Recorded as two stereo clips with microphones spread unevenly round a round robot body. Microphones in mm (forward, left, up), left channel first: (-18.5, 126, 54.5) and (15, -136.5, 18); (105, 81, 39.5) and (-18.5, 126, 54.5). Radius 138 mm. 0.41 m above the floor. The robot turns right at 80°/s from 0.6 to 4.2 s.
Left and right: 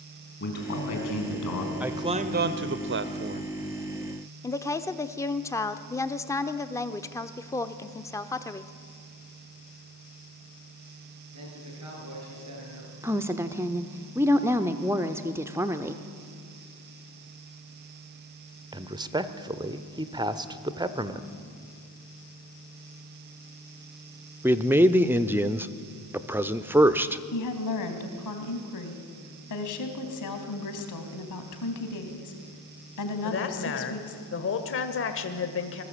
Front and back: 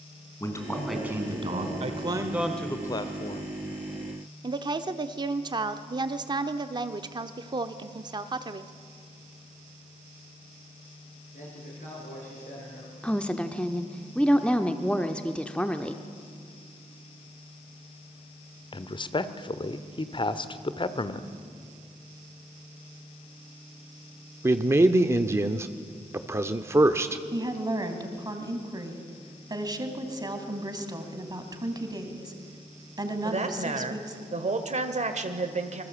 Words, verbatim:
When Twilight came the dawn, I climbed onto the platform. In the case of the hearing child, the understanding of language comes before he can himself utter it. Oh, said D'Artagnan, we don't now make war as we did formerly. And respectfully he passed the peppermint. We had made the Indians a present first. He had learned, upon inquiry, that a ship would sail from Bristol in about twenty days, and another For that six matter, weeks. The whole transaction had been kept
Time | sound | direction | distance
0.4 | a man speaking | 45° left | 5.5 m
1.8 | a man speaking | 160° right | 1.4 m
4.4 | a woman speaking | straight behind | 0.9 m
11.3 | a man speaking | 65° right | 7 m
13.0 | a woman speaking | 60° right | 0.9 m
18.7 | a man speaking | 25° right | 1.0 m
24.4 | a man speaking | 140° right | 0.8 m
27.3 | a woman speaking | 100° left | 3.5 m
33.2 | a woman speaking | 135° left | 1.5 m